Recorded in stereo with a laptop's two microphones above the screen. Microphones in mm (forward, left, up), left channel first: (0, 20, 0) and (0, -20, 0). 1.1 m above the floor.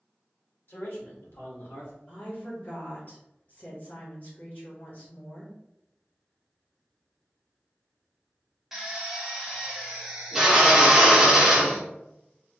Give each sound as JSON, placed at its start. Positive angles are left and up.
{"t": 0.7, "sound": "a man speaking", "side_deg": 80, "distance_m": 1.8}
{"t": 2.1, "sound": "a woman speaking", "side_deg": 50, "distance_m": 1.3}
{"t": 8.7, "sound": "a drill", "side_deg": -5, "distance_m": 0.9}